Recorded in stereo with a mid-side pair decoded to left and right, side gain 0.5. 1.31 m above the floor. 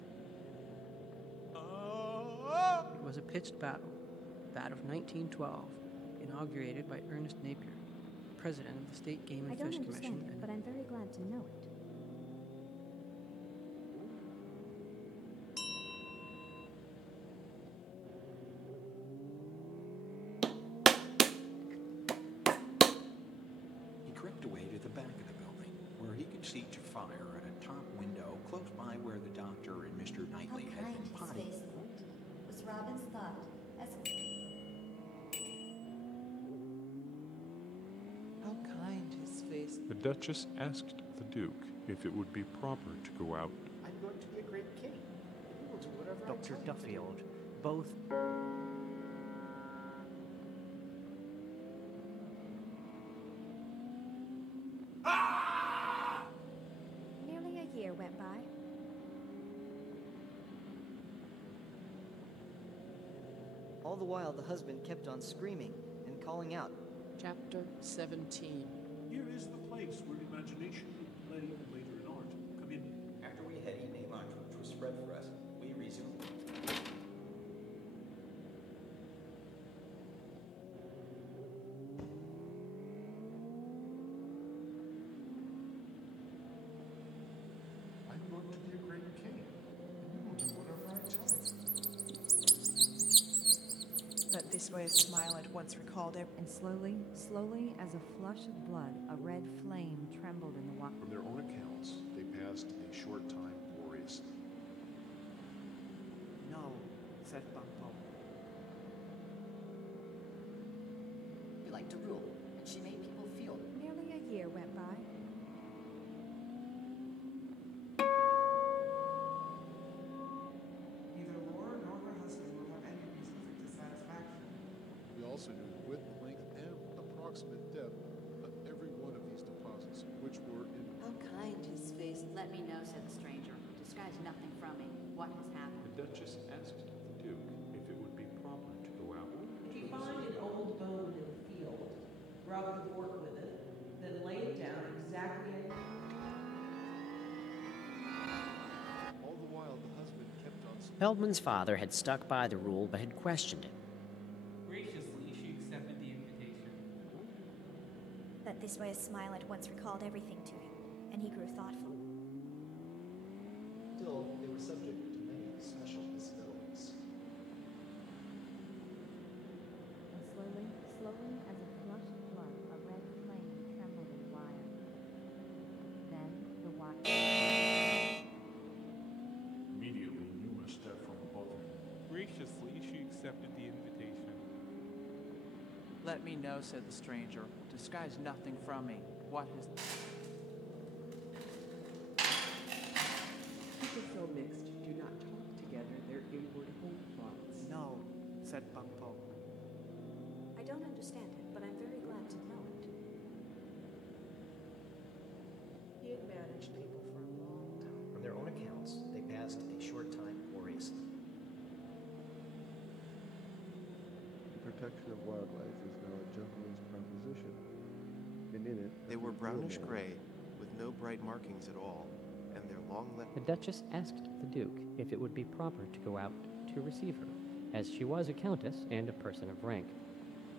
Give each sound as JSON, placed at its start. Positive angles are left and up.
{"t": 1.6, "sound": "a scream", "azimuth_deg": 50, "distance_m": 1.2}
{"t": 2.9, "sound": "a man speaking", "azimuth_deg": -25, "distance_m": 0.8}
{"t": 9.5, "sound": "a woman speaking", "azimuth_deg": -5, "distance_m": 1.1}
{"t": 15.6, "sound": "a bell", "azimuth_deg": 15, "distance_m": 1.2}
{"t": 20.4, "sound": "hammering", "azimuth_deg": -40, "distance_m": 0.6}
{"t": 24.1, "sound": "a man speaking", "azimuth_deg": 10, "distance_m": 3.0}
{"t": 30.5, "sound": "a woman speaking", "azimuth_deg": -10, "distance_m": 9.5}
{"t": 34.0, "sound": "a bicycle bell", "azimuth_deg": 30, "distance_m": 5.5}
{"t": 38.4, "sound": "a woman speaking", "azimuth_deg": -40, "distance_m": 2.0}
{"t": 39.9, "sound": "a man speaking", "azimuth_deg": 10, "distance_m": 0.6}
{"t": 43.8, "sound": "a man speaking", "azimuth_deg": -35, "distance_m": 5.5}
{"t": 46.3, "sound": "a man speaking", "azimuth_deg": -55, "distance_m": 0.7}
{"t": 48.1, "sound": "a piano", "azimuth_deg": 20, "distance_m": 5.0}
{"t": 55.0, "sound": "a scream", "azimuth_deg": -20, "distance_m": 1.3}
{"t": 57.2, "sound": "a woman speaking", "azimuth_deg": -25, "distance_m": 1.5}
{"t": 63.8, "sound": "a man speaking", "azimuth_deg": -25, "distance_m": 1.4}
{"t": 67.2, "sound": "a woman speaking", "azimuth_deg": -65, "distance_m": 0.9}
{"t": 69.1, "sound": "a man speaking", "azimuth_deg": 45, "distance_m": 4.0}
{"t": 73.2, "sound": "a man speaking", "azimuth_deg": -45, "distance_m": 6.5}
{"t": 76.2, "sound": "a rattle", "azimuth_deg": 20, "distance_m": 1.5}
{"t": 82.0, "sound": "an explosion", "azimuth_deg": 30, "distance_m": 6.5}
{"t": 88.1, "sound": "a man speaking", "azimuth_deg": -10, "distance_m": 8.0}
{"t": 90.4, "sound": "a bird", "azimuth_deg": -30, "distance_m": 1.1}
{"t": 94.3, "sound": "a woman speaking", "azimuth_deg": 20, "distance_m": 1.9}
{"t": 96.4, "sound": "a woman speaking", "azimuth_deg": -45, "distance_m": 0.8}
{"t": 101.0, "sound": "a man speaking", "azimuth_deg": 10, "distance_m": 3.5}
{"t": 106.4, "sound": "a man speaking", "azimuth_deg": 20, "distance_m": 3.5}
{"t": 111.7, "sound": "a man speaking", "azimuth_deg": 55, "distance_m": 4.0}
{"t": 113.7, "sound": "a woman speaking", "azimuth_deg": -50, "distance_m": 0.9}
{"t": 118.0, "sound": "a guitar", "azimuth_deg": 50, "distance_m": 0.8}
{"t": 121.1, "sound": "a woman speaking", "azimuth_deg": -40, "distance_m": 9.5}
{"t": 125.2, "sound": "a man speaking", "azimuth_deg": -25, "distance_m": 1.1}
{"t": 131.0, "sound": "a woman speaking", "azimuth_deg": 45, "distance_m": 4.5}
{"t": 132.3, "sound": "a woman speaking", "azimuth_deg": -40, "distance_m": 4.5}
{"t": 135.8, "sound": "a man speaking", "azimuth_deg": -35, "distance_m": 3.5}
{"t": 139.6, "sound": "a woman speaking", "azimuth_deg": -35, "distance_m": 8.0}
{"t": 145.7, "sound": "a chime", "azimuth_deg": -60, "distance_m": 0.8}
{"t": 149.2, "sound": "a man speaking", "azimuth_deg": -65, "distance_m": 1.7}
{"t": 151.0, "sound": "a man speaking", "azimuth_deg": 50, "distance_m": 0.5}
{"t": 154.7, "sound": "a man speaking", "azimuth_deg": -35, "distance_m": 8.5}
{"t": 158.4, "sound": "a woman speaking", "azimuth_deg": -40, "distance_m": 2.0}
{"t": 164.0, "sound": "a man speaking", "azimuth_deg": 25, "distance_m": 6.0}
{"t": 170.1, "sound": "a woman speaking", "azimuth_deg": 15, "distance_m": 1.4}
{"t": 177.0, "sound": "a buzzer", "azimuth_deg": -10, "distance_m": 1.2}
{"t": 179.7, "sound": "a man speaking", "azimuth_deg": 10, "distance_m": 9.0}
{"t": 182.1, "sound": "a man speaking", "azimuth_deg": 30, "distance_m": 0.6}
{"t": 186.0, "sound": "a woman speaking", "azimuth_deg": 25, "distance_m": 1.6}
{"t": 189.8, "sound": "dishes clattering", "azimuth_deg": -65, "distance_m": 7.5}
{"t": 193.8, "sound": "a woman speaking", "azimuth_deg": -50, "distance_m": 2.0}
{"t": 197.6, "sound": "a man speaking", "azimuth_deg": -40, "distance_m": 2.0}
{"t": 200.6, "sound": "a woman speaking", "azimuth_deg": -5, "distance_m": 4.5}
{"t": 206.0, "sound": "a woman speaking", "azimuth_deg": 10, "distance_m": 5.0}
{"t": 208.1, "sound": "a man speaking", "azimuth_deg": 20, "distance_m": 4.5}
{"t": 214.6, "sound": "a man speaking", "azimuth_deg": -10, "distance_m": 0.8}
{"t": 219.1, "sound": "a man speaking", "azimuth_deg": 15, "distance_m": 1.2}
{"t": 223.3, "sound": "a man speaking", "azimuth_deg": -25, "distance_m": 0.5}